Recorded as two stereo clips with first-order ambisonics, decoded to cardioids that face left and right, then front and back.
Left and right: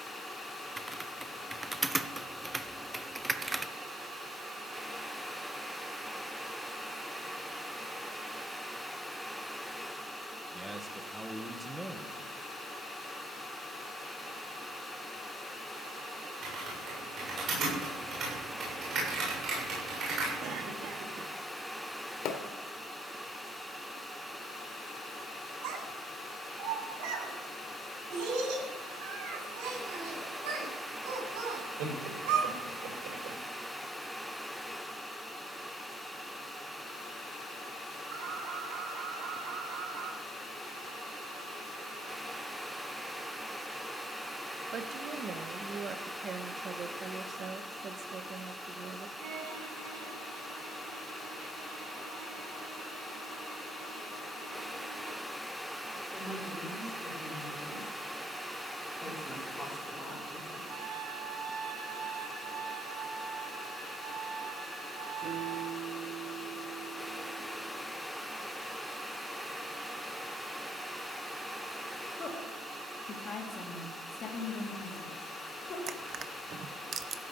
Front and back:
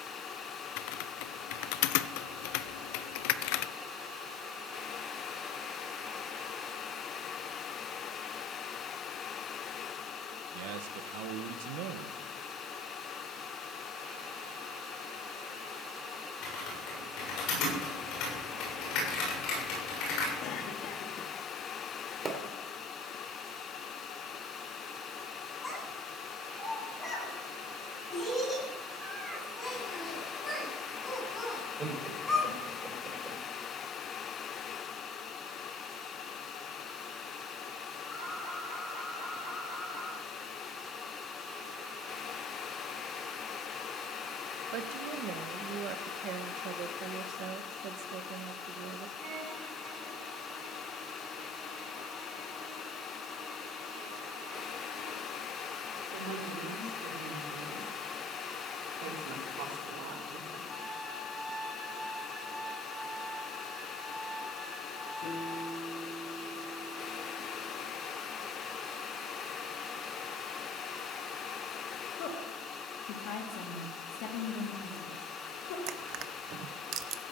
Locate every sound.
0.8 s typing on a keyboard: 5° right, 0.7 m
10.5 s a man speaking: 175° right, 1.4 m
16.4 s typing on a keyboard: 30° right, 7 m
20.4 s a cough: 40° right, 2.5 m
22.2 s a pop: 115° left, 1.9 m
25.6 s a child speaking: 70° right, 7.5 m
31.5 s laughter: 110° right, 5.5 m
38.1 s an alarm: 70° right, 3.5 m
44.7 s a woman speaking: 150° right, 1.3 m
49.2 s a violin: 120° right, 2.5 m
56.1 s a woman speaking: 175° left, 5 m
60.7 s a trumpet: 60° right, 8.5 m
65.2 s a guitar: 35° right, 9 m
72.2 s a woman speaking: 25° left, 3 m
75.9 s crushing: 150° right, 0.8 m